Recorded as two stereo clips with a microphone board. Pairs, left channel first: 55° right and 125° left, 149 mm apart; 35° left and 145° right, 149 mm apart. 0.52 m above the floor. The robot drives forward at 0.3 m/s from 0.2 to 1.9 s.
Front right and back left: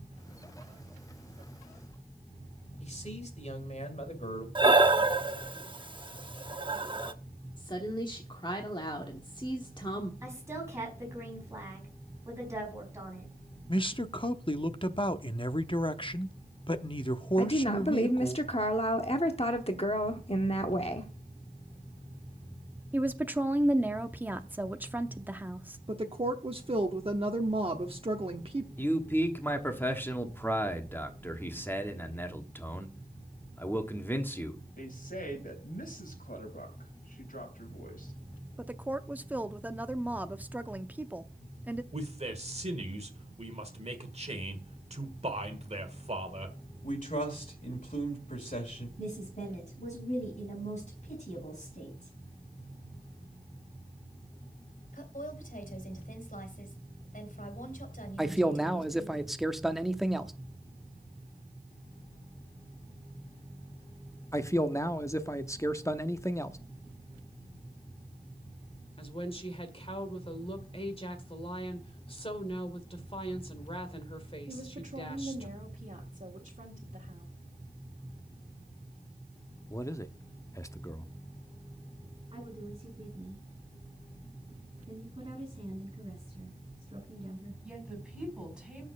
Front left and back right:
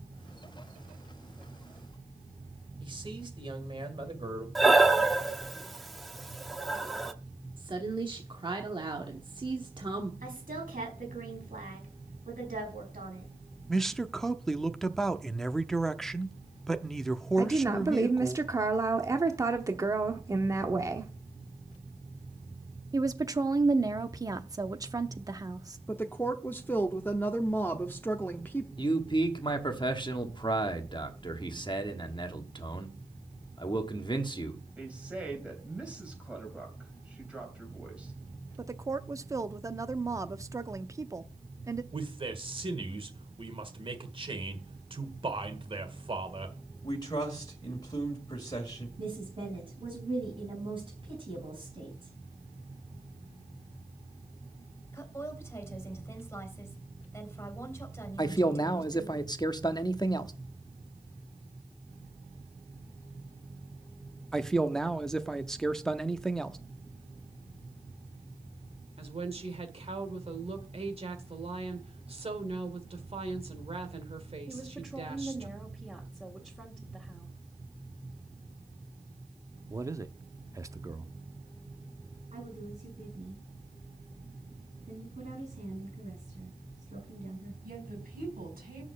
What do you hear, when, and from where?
2.8 s a man speaking: 90° right, 2.5 m
4.5 s breathing: 125° left, 0.9 m
7.6 s a woman speaking: 100° right, 1.1 m
10.2 s a woman speaking: 165° right, 5 m
13.7 s a man speaking: 50° right, 0.7 m
17.4 s a woman speaking: 85° right, 0.9 m
22.9 s a woman speaking: 170° right, 0.7 m
25.9 s a woman speaking: 105° left, 0.8 m
28.8 s a man speaking: 10° left, 1.4 m
34.8 s a woman speaking: 65° right, 4 m
38.6 s a woman speaking: 170° right, 0.6 m
41.9 s a man speaking: 165° left, 1.7 m
46.8 s a man speaking: 25° right, 2.0 m
49.0 s a woman speaking: 95° right, 4 m
54.9 s a woman speaking: 35° right, 3 m
58.2 s a man speaking: 40° left, 0.8 m
64.3 s a man speaking: 45° right, 0.7 m
69.0 s a woman speaking: 100° right, 1.8 m
74.5 s a woman speaking: 135° left, 1.8 m
79.7 s a man speaking: 100° right, 0.7 m
82.3 s a woman speaking: 175° left, 4.5 m
87.6 s a woman speaking: 150° right, 5 m